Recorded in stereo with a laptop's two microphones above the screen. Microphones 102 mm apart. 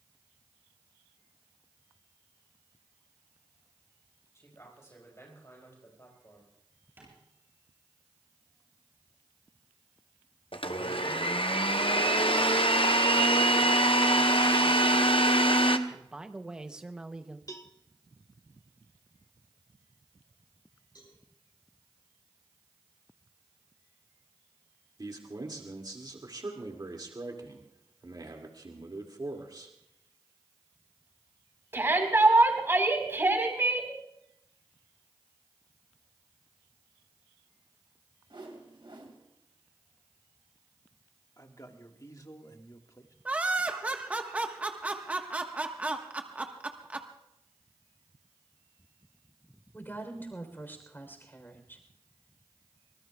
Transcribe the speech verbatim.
Chief Officer would then climb onto the platform. By the way, Sir Maligan. These coincidences are certainly very striking, and they have a cumulative force. Ten dollars? Are you kidding me? I've got your easel and your plate. We got into our first class carriage.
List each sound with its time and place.
4.3 s a man speaking: 30° left (ahead or behind), 4.5 m
7.0 s tapping: 20° right (ahead or behind), 8 m
10.5 s a blender: 70° left (ahead or behind), 0.7 m
15.9 s a man speaking: 10° right (ahead or behind), 0.7 m
17.5 s a cowbell: 40° left (ahead or behind), 1.0 m
20.9 s a cowbell: 50° left (ahead or behind), 7 m
25.0 s a man speaking: 45° right (ahead or behind), 2 m
31.7 s a shout: 25° right (ahead or behind), 4 m
38.3 s a whoosh: 60° right (ahead or behind), 2 m
41.4 s a man speaking: 35° left (ahead or behind), 1.5 m
43.2 s laughter: 15° right (ahead or behind), 1.3 m
49.7 s a woman speaking: 20° left (ahead or behind), 3.5 m